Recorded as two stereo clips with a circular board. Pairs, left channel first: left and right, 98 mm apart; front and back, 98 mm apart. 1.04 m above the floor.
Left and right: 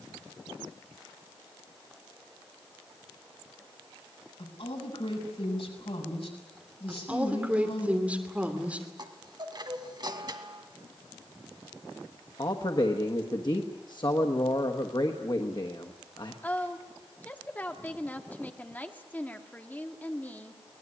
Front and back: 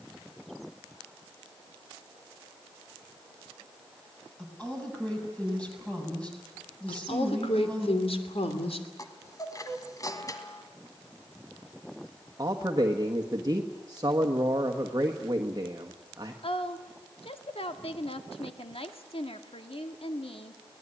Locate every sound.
4.4 s a woman speaking: 80° left, 6.5 m
6.9 s a woman speaking: 15° right, 3 m
9.0 s a chime: 50° right, 1.9 m
12.4 s a man speaking: 130° left, 1.4 m
16.4 s a woman speaking: 15° left, 1.8 m